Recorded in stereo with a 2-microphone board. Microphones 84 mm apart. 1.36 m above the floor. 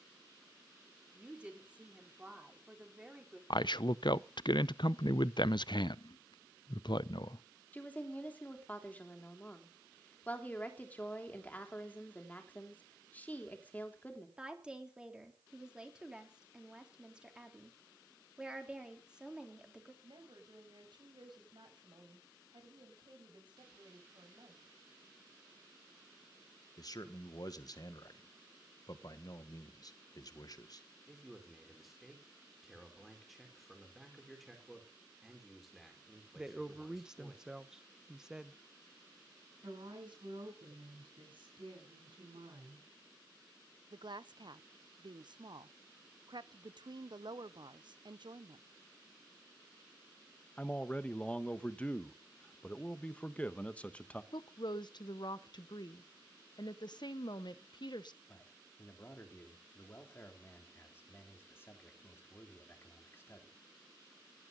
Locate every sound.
1.1 s a woman speaking: 15° right (ahead or behind), 4.5 m
3.5 s a man speaking: 65° left (ahead or behind), 0.5 m
7.7 s a woman speaking: 20° left (ahead or behind), 3 m
14.4 s a woman speaking: 10° right (ahead or behind), 3.5 m
20.0 s a woman speaking: 65° right (ahead or behind), 6 m
26.8 s a man speaking: 50° left (ahead or behind), 1.5 m
31.1 s a man speaking: centre (ahead or behind), 4 m
36.4 s a woman speaking: 5° right (ahead or behind), 1.3 m
39.6 s a woman speaking: 75° right (ahead or behind), 9.5 m
43.9 s a woman speaking: 65° right (ahead or behind), 0.9 m
50.6 s a man speaking: 15° left (ahead or behind), 1.1 m
54.3 s a woman speaking: 65° left (ahead or behind), 1.0 m
58.3 s a man speaking: 30° left (ahead or behind), 3.5 m